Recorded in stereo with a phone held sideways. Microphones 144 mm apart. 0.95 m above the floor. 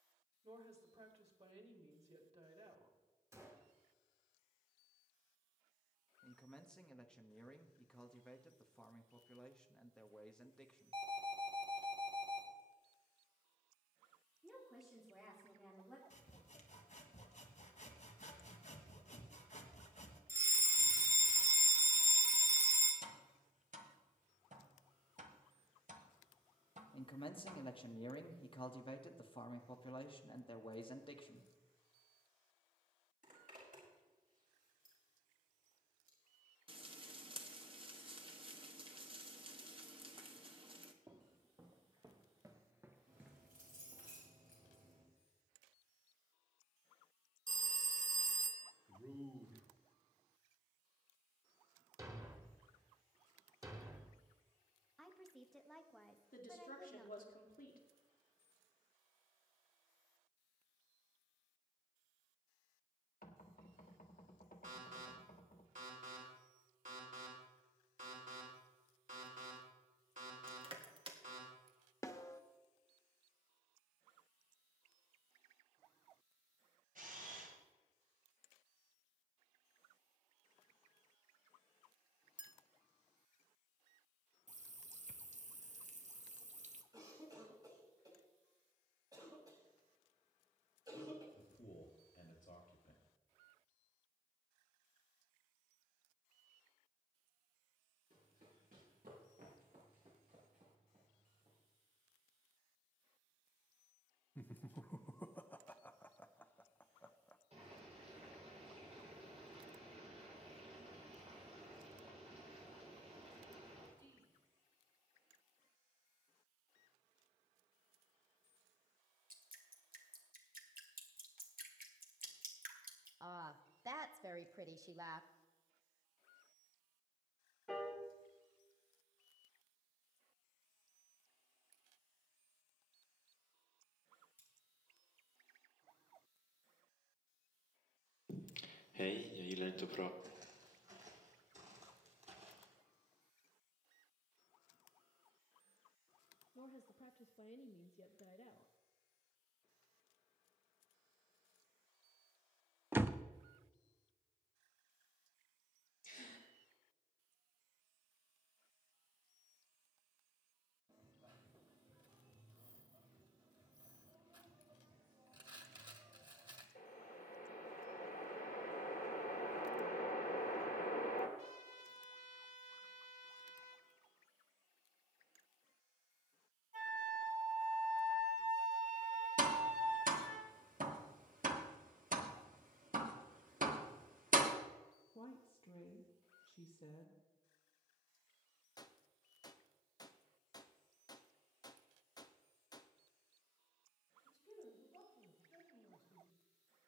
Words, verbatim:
nor has the practice by any means yet died out. In commencing electioneering, he cultivated the farming population and their ways and diction. No questions were asked, no matter what. In commencing electioneering, he cultivated the farming population and their ways and diction. Rude. I perceived it likewise. The destruction was complete. And its occupant. Ah, that's very pretty, she laughed. Hej, jag gillar inte att prata. Nor has the practice by any means yet died out. Quite straight, she said.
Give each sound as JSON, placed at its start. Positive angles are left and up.
{"t": 0.4, "sound": "a woman speaking", "side_deg": -45, "distance_m": 2.0}
{"t": 3.3, "sound": "a gunshot", "side_deg": -20, "distance_m": 1.7}
{"t": 6.2, "sound": "a man speaking", "side_deg": 5, "distance_m": 1.1}
{"t": 10.9, "sound": "an alarm", "side_deg": -45, "distance_m": 2.5}
{"t": 14.4, "sound": "a woman speaking", "side_deg": 0, "distance_m": 2.0}
{"t": 16.1, "sound": "sawing", "side_deg": 60, "distance_m": 1.7}
{"t": 20.3, "sound": "a fire alarm", "side_deg": -20, "distance_m": 2.0}
{"t": 23.0, "sound": "tapping", "side_deg": -60, "distance_m": 1.3}
{"t": 26.9, "sound": "a man speaking", "side_deg": 40, "distance_m": 1.3}
{"t": 33.2, "sound": "a zipper", "side_deg": -80, "distance_m": 5.0}
{"t": 36.7, "sound": "frying", "side_deg": -35, "distance_m": 1.3}
{"t": 41.1, "sound": "footsteps", "side_deg": -35, "distance_m": 1.6}
{"t": 43.1, "sound": "keys jangling", "side_deg": -80, "distance_m": 5.0}
{"t": 47.5, "sound": "a phone ringing", "side_deg": -60, "distance_m": 0.7}
{"t": 48.9, "sound": "a man speaking", "side_deg": -15, "distance_m": 2.5}
{"t": 52.0, "sound": "a thud", "side_deg": -25, "distance_m": 1.2}
{"t": 55.0, "sound": "a woman speaking", "side_deg": 0, "distance_m": 1.2}
{"t": 56.3, "sound": "a woman speaking", "side_deg": 75, "distance_m": 2.0}
{"t": 63.2, "sound": "knocking", "side_deg": 85, "distance_m": 1.5}
{"t": 64.6, "sound": "an alarm", "side_deg": -70, "distance_m": 4.0}
{"t": 70.5, "sound": "crushing", "side_deg": -40, "distance_m": 1.7}
{"t": 72.0, "sound": "a snare drum", "side_deg": 25, "distance_m": 1.0}
{"t": 77.0, "sound": "a camera shutter", "side_deg": -75, "distance_m": 1.7}
{"t": 82.4, "sound": "a clink", "side_deg": -30, "distance_m": 0.8}
{"t": 84.5, "sound": "a running tap", "side_deg": -55, "distance_m": 0.8}
{"t": 86.9, "sound": "a cough", "side_deg": -25, "distance_m": 5.5}
{"t": 91.3, "sound": "a man speaking", "side_deg": 65, "distance_m": 1.6}
{"t": 98.1, "sound": "running footsteps", "side_deg": -75, "distance_m": 5.5}
{"t": 104.3, "sound": "laughter", "side_deg": 15, "distance_m": 0.6}
{"t": 107.5, "sound": "boiling", "side_deg": -50, "distance_m": 6.5}
{"t": 114.0, "sound": "a woman speaking", "side_deg": 20, "distance_m": 2.5}
{"t": 119.3, "sound": "dripping", "side_deg": -85, "distance_m": 1.7}
{"t": 123.2, "sound": "a woman speaking", "side_deg": -25, "distance_m": 0.7}
{"t": 127.7, "sound": "a piano", "side_deg": 0, "distance_m": 2.5}
{"t": 134.4, "sound": "cutlery clinking", "side_deg": -15, "distance_m": 3.0}
{"t": 138.3, "sound": "singing", "side_deg": 65, "distance_m": 0.9}
{"t": 140.2, "sound": "footsteps", "side_deg": -65, "distance_m": 3.0}
{"t": 146.6, "sound": "a woman speaking", "side_deg": 50, "distance_m": 0.6}
{"t": 152.9, "sound": "a door slam", "side_deg": -15, "distance_m": 0.5}
{"t": 156.0, "sound": "a gasp", "side_deg": 80, "distance_m": 2.5}
{"t": 160.9, "sound": "a dropped coin", "side_deg": -30, "distance_m": 1.6}
{"t": 166.8, "sound": "a whoosh", "side_deg": 85, "distance_m": 1.8}
{"t": 171.4, "sound": "a trumpet", "side_deg": 45, "distance_m": 5.5}
{"t": 176.7, "sound": "a flute", "side_deg": -65, "distance_m": 3.5}
{"t": 179.4, "sound": "tapping", "side_deg": -70, "distance_m": 1.3}
{"t": 185.2, "sound": "a woman speaking", "side_deg": 45, "distance_m": 1.3}
{"t": 188.8, "sound": "a gunshot", "side_deg": 25, "distance_m": 0.6}
{"t": 194.2, "sound": "a man speaking", "side_deg": 25, "distance_m": 6.5}